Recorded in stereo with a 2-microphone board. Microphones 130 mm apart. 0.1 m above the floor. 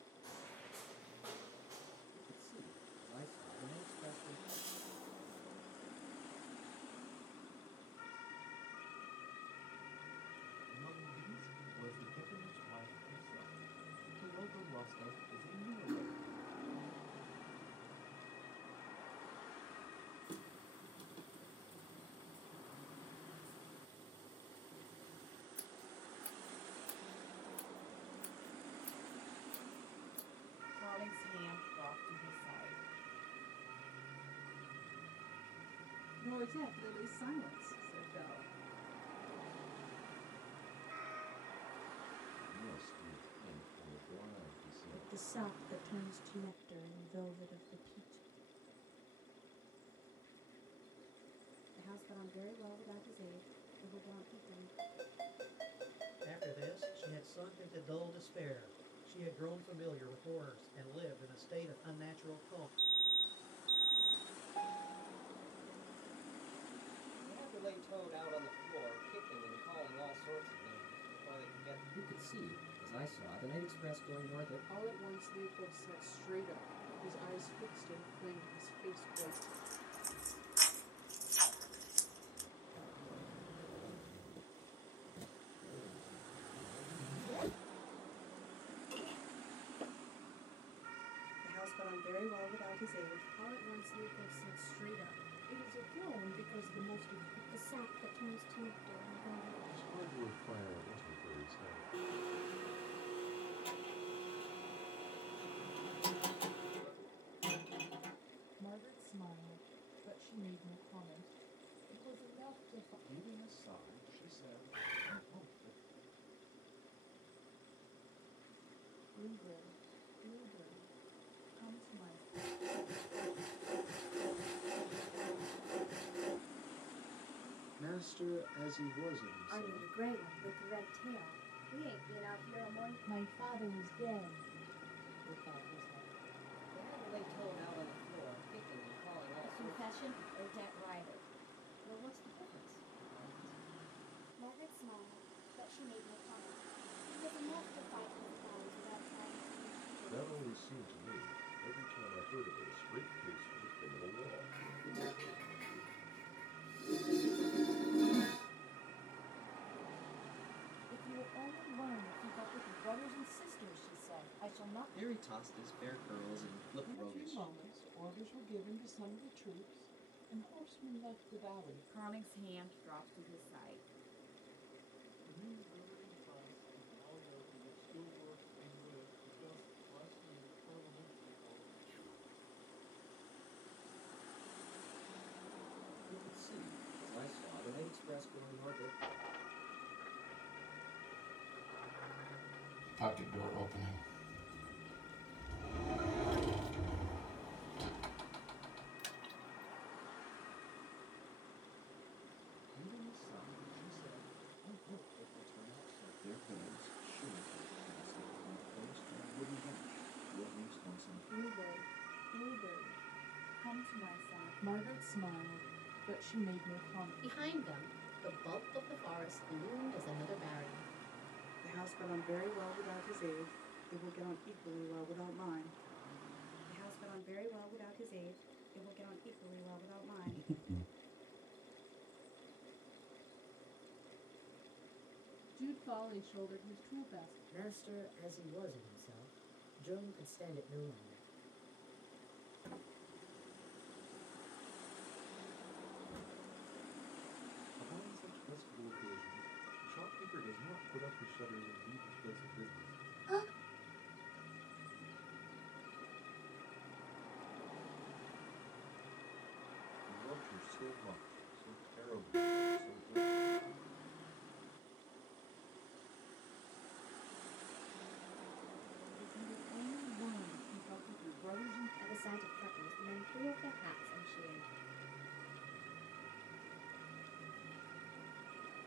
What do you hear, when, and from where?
0.2 s footsteps: 35° left (ahead or behind), 0.5 m; by 2.0 s 30° right (ahead or behind), 1.2 m
2.1 s a man speaking: 20° left (ahead or behind), 1.4 m
4.5 s frying: 40° right (ahead or behind), 2.5 m
10.7 s a man speaking: 20° right (ahead or behind), 2.5 m
15.9 s cutlery clinking: 20° right (ahead or behind), 0.7 m
20.2 s a running tap: 40° right (ahead or behind), 1.5 m
25.6 s scissors: 20° right (ahead or behind), 2.5 m
30.8 s a woman speaking: 15° left (ahead or behind), 2.5 m
36.2 s a woman speaking: 25° left (ahead or behind), 1.5 m
40.9 s a cat meowing: 5° left (ahead or behind), 2.5 m
42.4 s a man speaking: 40° left (ahead or behind), 2 m
44.9 s a woman speaking: 25° right (ahead or behind), 1.2 m
51.8 s a woman speaking: 30° left (ahead or behind), 2.0 m
54.8 s a ringtone: 25° right (ahead or behind), 1.4 m
56.2 s a man speaking: 5° right (ahead or behind), 1.3 m
62.8 s a fire alarm: 30° right (ahead or behind), 3 m
64.5 s a piano: 40° left (ahead or behind), 1.1 m
67.2 s a man speaking: centre (ahead or behind), 3 m
72.0 s a man speaking: centre (ahead or behind), 1.6 m
74.7 s a woman speaking: 10° right (ahead or behind), 1.7 m
79.2 s tearing paper: 25° right (ahead or behind), 1.1 m
82.7 s a zipper: 25° left (ahead or behind), 1.3 m
88.9 s dishes clattering: 50° right (ahead or behind), 1.5 m
91.4 s a woman speaking: 35° right (ahead or behind), 1.4 m
93.4 s a woman speaking: 5° left (ahead or behind), 1.8 m
95.5 s a woman speaking: 20° right (ahead or behind), 1.7 m
97.4 s a woman speaking: 30° right (ahead or behind), 2 m
99.7 s a man speaking: 40° left (ahead or behind), 2 m
101.9 s a blender: 45° left (ahead or behind), 1.1 m
108.6 s a woman speaking: 25° left (ahead or behind), 1.6 m
113.0 s a man speaking: 45° left (ahead or behind), 1.8 m
114.7 s a bird: 30° right (ahead or behind), 2.5 m
119.2 s a woman speaking: 20° right (ahead or behind), 1.4 m
122.3 s sawing: 5° right (ahead or behind), 0.8 m
127.8 s a man speaking: 10° right (ahead or behind), 1.3 m
129.5 s a woman speaking: 30° right (ahead or behind), 1.6 m
131.7 s a woman speaking: 5° left (ahead or behind), 1.4 m
133.1 s a man speaking: 30° left (ahead or behind), 1.6 m
136.7 s a man speaking: 15° right (ahead or behind), 1.9 m
139.4 s a woman speaking: 10° left (ahead or behind), 2.5 m
141.8 s a man speaking: 35° left (ahead or behind), 1.9 m
144.4 s a woman speaking: 35° right (ahead or behind), 2.5 m
150.1 s a man speaking: 15° left (ahead or behind), 1.1 m
154.5 s dishes clattering: 10° left (ahead or behind), 1.1 m
160.9 s a woman speaking: 15° right (ahead or behind), 2.5 m
164.9 s a man speaking: 5° right (ahead or behind), 1.3 m
166.8 s a woman speaking: centre (ahead or behind), 3 m
171.9 s a woman speaking: 15° right (ahead or behind), 1.1 m
175.2 s a man speaking: 15° left (ahead or behind), 2.5 m
181.9 s whispering: centre (ahead or behind), 1.4 m
186.1 s a man speaking: 25° left (ahead or behind), 1.8 m
189.0 s a dropped coin: 5° right (ahead or behind), 2.5 m
192.8 s a sliding door: 5° left (ahead or behind), 3 m
199.0 s a splash: 5° right (ahead or behind), 3 m
202.7 s a man speaking: 35° left (ahead or behind), 1.7 m
206.2 s a man speaking: 15° left (ahead or behind), 1.7 m
211.3 s a woman speaking: 15° left (ahead or behind), 2.0 m
214.6 s a woman speaking: 25° right (ahead or behind), 1.1 m
217.2 s a woman speaking: 5° right (ahead or behind), 1.2 m
221.6 s a woman speaking: 5° left (ahead or behind), 1.5 m
226.7 s a woman speaking: 10° left (ahead or behind), 1.4 m
230.3 s breathing: centre (ahead or behind), 3 m
235.6 s a woman speaking: 25° left (ahead or behind), 1.8 m
237.5 s a man speaking: 15° right (ahead or behind), 1.1 m
242.6 s a sliding door: 20° right (ahead or behind), 0.6 m
247.8 s a man speaking: 20° right (ahead or behind), 1.6 m
253.3 s a gasp: centre (ahead or behind), 3 m
260.1 s a man speaking: 25° left (ahead or behind), 2 m
262.3 s an alarm: 15° left (ahead or behind), 1.3 m
269.2 s a woman speaking: 5° left (ahead or behind), 1.2 m
272.0 s a woman speaking: 20° right (ahead or behind), 1.7 m